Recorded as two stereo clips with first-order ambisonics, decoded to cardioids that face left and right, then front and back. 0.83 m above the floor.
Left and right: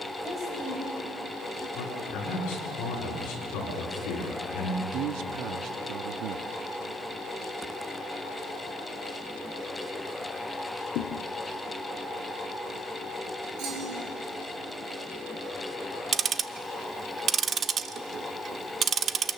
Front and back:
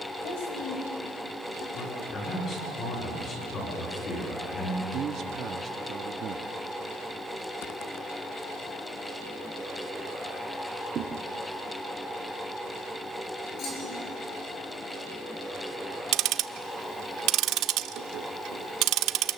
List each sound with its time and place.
0.2 s a woman speaking: 10° right, 6 m; by 1.6 s 5° right, 6.5 m
1.8 s a man speaking: 55° left, 7.5 m
4.8 s a man speaking: 125° right, 1.1 m
10.9 s a thud: 120° left, 0.9 m
13.6 s a clunk: 50° right, 6.5 m
16.1 s ticking: 150° right, 0.6 m